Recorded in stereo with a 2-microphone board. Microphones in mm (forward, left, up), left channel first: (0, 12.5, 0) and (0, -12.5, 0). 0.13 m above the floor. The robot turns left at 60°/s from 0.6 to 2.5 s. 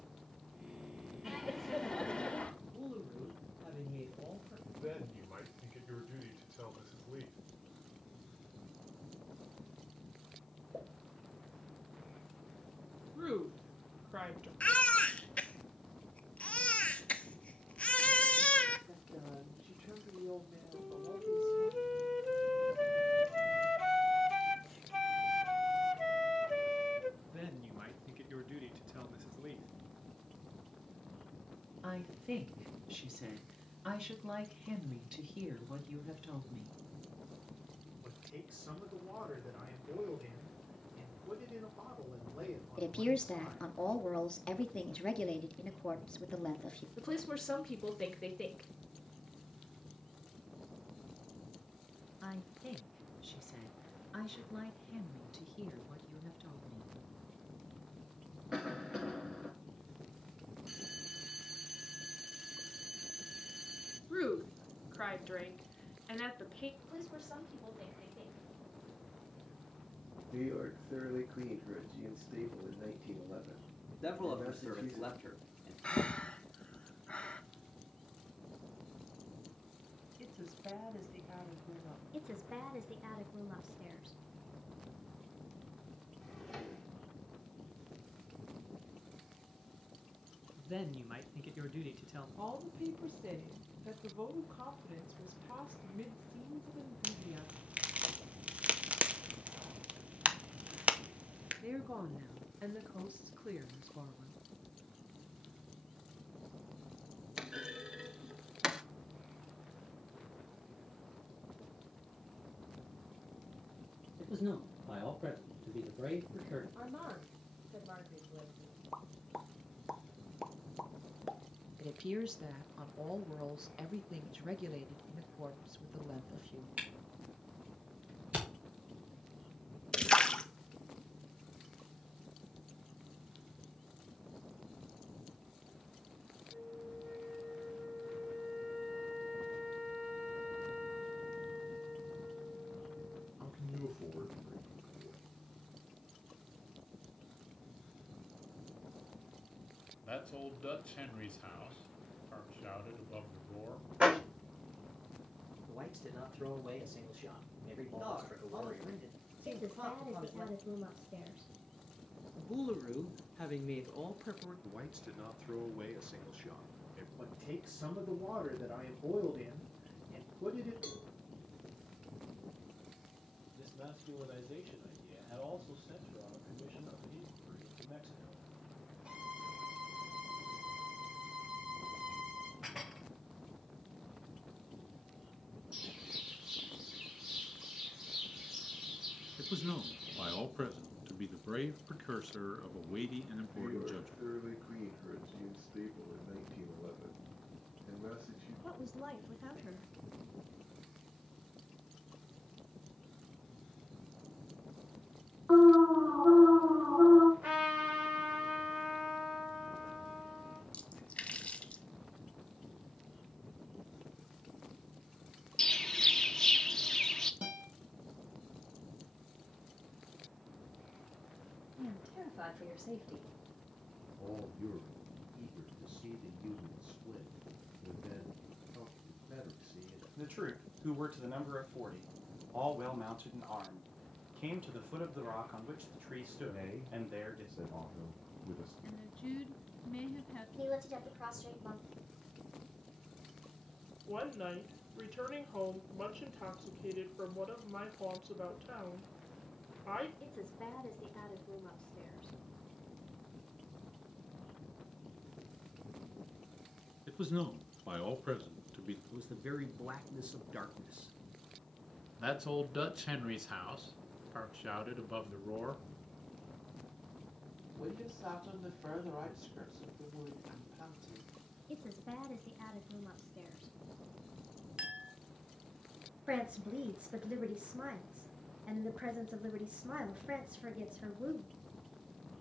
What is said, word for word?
Uluru, having made all... Then you might think it your duty to tell Missus Lee. Rude, cried George. That done, she turned to the old man with a lovely smile. Then you might think it your duty to tell Missus Lee. I think, she said, I should like Henry to hear what you have told me. But take some of the water that I have boiled in, and put it in a bottle and lay it on It appears that, on all worlds, everything is regulated in accordance with the length of... The place where some people think they think. I think, she said, I should like Henry to hear what you have told me. Ruth, cried Drake, and at the pa- The place where some people think they think. New York thoroughly cleaned her Aegean stable in nineteen eleven. Several of her servants left her. It's as bad as the attic room up. It's as bad as the attic room upstairs. Then you might think it your duty to tell... All the papers say that the vote of confidence was passed amid scenes of enthusiasm. They are gone now, and the coast's clear, Miss Barbara. It was known by all present to be the brave return. Armand, said Marguerite politely. It appears that, on all worlds, everything is regulated in accordance with the length of fuse. How can you afford to bring home the boy? That's old Dutch Henry's house, Hart shouted above the roar. The Whites did not throw away a single shot. Every ball struck a warrior. It's as bad as the attic room upstairs. The Boolaroo, having made all preparations... The Whites did not throw away a single shot. It... But take some of the water that I have boiled in, and put it in... This masculinization idea had also sent her on a commission of inquiry into Mexico. It was known by all present to be the brave precursor of a weighty and important judgment. New York thoroughly cleaned her Aegean stable in nineteen eleven, and Massachusetts... What was life without her? I am terrified for your safety. All Europe, eager to see the Union split, would then help the Confederacy. The troop, who were to the number of forty, all well mounted and armed, came to the foot of the rock on which the tree stood, Nay, and there did... said Otto, with a... And the Jude may have had... He lifted up the prostrate monk. One night, returning home much intoxicated from one of my haunts about town, I... It's as bad as the attic room upstairs. It was known by all present to be... It was the very blackness of darkness. That's old Dutch Henry's house, Hart shouted above the roar. William sat on the further outskirts of the wood and panted. It's as bad as the attic room upstairs. France bleeds, but Liberty smiles. And in the presence of Liberty's smile, France forgets her wound.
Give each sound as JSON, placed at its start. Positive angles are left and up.
{"t": 1.2, "sound": "laughter", "azimuth_deg": -145, "distance_m": 2.5}
{"t": 2.6, "sound": "a woman speaking", "side_deg": -20, "distance_m": 3.5}
{"t": 4.7, "sound": "a man speaking", "side_deg": -30, "distance_m": 6.0}
{"t": 10.7, "sound": "a pop", "side_deg": -70, "distance_m": 5.5}
{"t": 13.2, "sound": "a woman speaking", "side_deg": -40, "distance_m": 2.5}
{"t": 14.6, "sound": "a baby crying", "side_deg": 50, "distance_m": 1.0}
{"t": 18.9, "sound": "a woman speaking", "side_deg": -55, "distance_m": 6.5}
{"t": 20.7, "sound": "a flute", "side_deg": -5, "distance_m": 0.8}
{"t": 27.2, "sound": "a man speaking", "side_deg": -30, "distance_m": 1.9}
{"t": 31.8, "sound": "a woman speaking", "side_deg": -30, "distance_m": 3.0}
{"t": 38.0, "sound": "a man speaking", "side_deg": -60, "distance_m": 7.0}
{"t": 42.8, "sound": "a woman speaking", "side_deg": 30, "distance_m": 1.6}
{"t": 47.0, "sound": "a woman speaking", "side_deg": 10, "distance_m": 3.0}
{"t": 52.2, "sound": "a woman speaking", "side_deg": -5, "distance_m": 2.5}
{"t": 58.5, "sound": "a cough", "side_deg": -20, "distance_m": 2.0}
{"t": 60.7, "sound": "a bell", "side_deg": -10, "distance_m": 0.7}
{"t": 64.1, "sound": "a woman speaking", "side_deg": 20, "distance_m": 1.9}
{"t": 66.8, "sound": "a woman speaking", "side_deg": -30, "distance_m": 6.0}
{"t": 70.3, "sound": "a man speaking", "side_deg": -45, "distance_m": 5.5}
{"t": 74.0, "sound": "a man speaking", "side_deg": 10, "distance_m": 2.5}
{"t": 75.8, "sound": "breathing", "side_deg": 40, "distance_m": 0.7}
{"t": 80.2, "sound": "a woman speaking", "side_deg": -5, "distance_m": 2.5}
{"t": 82.1, "sound": "a woman speaking", "side_deg": -25, "distance_m": 1.6}
{"t": 86.2, "sound": "a drawer", "side_deg": 0, "distance_m": 2.5}
{"t": 90.6, "sound": "a man speaking", "side_deg": -20, "distance_m": 1.2}
{"t": 92.4, "sound": "a woman speaking", "side_deg": -60, "distance_m": 3.0}
{"t": 97.0, "sound": "a crack", "side_deg": -50, "distance_m": 0.8}
{"t": 101.6, "sound": "a woman speaking", "side_deg": -50, "distance_m": 1.7}
{"t": 107.4, "sound": "a clunk", "side_deg": -25, "distance_m": 0.8}
{"t": 114.2, "sound": "a man speaking", "side_deg": -15, "distance_m": 5.5}
{"t": 116.8, "sound": "a woman speaking", "side_deg": -70, "distance_m": 3.5}
{"t": 118.9, "sound": "a pop", "side_deg": -10, "distance_m": 0.9}
{"t": 121.8, "sound": "a woman speaking", "side_deg": -25, "distance_m": 1.4}
{"t": 126.8, "sound": "a camera shutter", "side_deg": -60, "distance_m": 4.5}
{"t": 129.9, "sound": "a splash", "side_deg": 30, "distance_m": 1.0}
{"t": 136.5, "sound": "a flute", "side_deg": -55, "distance_m": 3.0}
{"t": 143.4, "sound": "a man speaking", "side_deg": -20, "distance_m": 5.5}
{"t": 150.0, "sound": "a man speaking", "side_deg": 40, "distance_m": 2.5}
{"t": 154.0, "sound": "a door slam", "side_deg": -50, "distance_m": 6.5}
{"t": 155.7, "sound": "a man speaking", "side_deg": -55, "distance_m": 4.5}
{"t": 158.0, "sound": "a man speaking", "side_deg": -60, "distance_m": 3.0}
{"t": 159.4, "sound": "a woman speaking", "side_deg": -40, "distance_m": 3.5}
{"t": 162.4, "sound": "a woman speaking", "side_deg": 15, "distance_m": 1.8}
{"t": 164.6, "sound": "a man speaking", "side_deg": -35, "distance_m": 1.6}
{"t": 167.2, "sound": "a man speaking", "side_deg": -55, "distance_m": 5.5}
{"t": 170.8, "sound": "a cowbell", "side_deg": -60, "distance_m": 2.5}
{"t": 173.6, "sound": "a man speaking", "side_deg": -60, "distance_m": 6.0}
{"t": 179.1, "sound": "a violin", "side_deg": -45, "distance_m": 2.5}
{"t": 182.6, "sound": "dishes clattering", "side_deg": -10, "distance_m": 1.9}
{"t": 185.7, "sound": "a bird", "side_deg": -35, "distance_m": 5.5}
{"t": 189.4, "sound": "a man speaking", "side_deg": -5, "distance_m": 1.0}
{"t": 193.5, "sound": "a man speaking", "side_deg": -55, "distance_m": 6.0}
{"t": 198.6, "sound": "a woman speaking", "side_deg": -15, "distance_m": 1.9}
{"t": 205.5, "sound": "an alarm", "side_deg": -30, "distance_m": 1.7}
{"t": 207.4, "sound": "a trumpet", "side_deg": -75, "distance_m": 5.0}
{"t": 210.7, "sound": "a splash", "side_deg": 50, "distance_m": 1.4}
{"t": 215.6, "sound": "a bird", "side_deg": 20, "distance_m": 0.9}
{"t": 217.4, "sound": "a guitar", "side_deg": -55, "distance_m": 5.5}
{"t": 221.8, "sound": "a woman speaking", "side_deg": -50, "distance_m": 5.5}
{"t": 224.2, "sound": "a man speaking", "side_deg": -35, "distance_m": 2.5}
{"t": 230.2, "sound": "a man speaking", "side_deg": -65, "distance_m": 4.0}
{"t": 236.5, "sound": "a man speaking", "side_deg": -35, "distance_m": 2.5}
{"t": 238.8, "sound": "a woman speaking", "side_deg": 40, "distance_m": 1.5}
{"t": 240.6, "sound": "a woman speaking", "side_deg": -35, "distance_m": 5.5}
{"t": 244.1, "sound": "a woman speaking", "side_deg": -15, "distance_m": 3.5}
{"t": 250.2, "sound": "a woman speaking", "side_deg": 30, "distance_m": 2.0}
{"t": 257.1, "sound": "a man speaking", "side_deg": -35, "distance_m": 1.5}
{"t": 259.1, "sound": "a man speaking", "side_deg": -45, "distance_m": 1.5}
{"t": 262.2, "sound": "a man speaking", "side_deg": -20, "distance_m": 1.4}
{"t": 267.8, "sound": "a woman speaking", "side_deg": -35, "distance_m": 6.5}
{"t": 271.7, "sound": "a woman speaking", "side_deg": -5, "distance_m": 1.6}
{"t": 274.8, "sound": "a clink", "side_deg": -35, "distance_m": 1.3}
{"t": 276.3, "sound": "a woman speaking", "side_deg": -45, "distance_m": 2.0}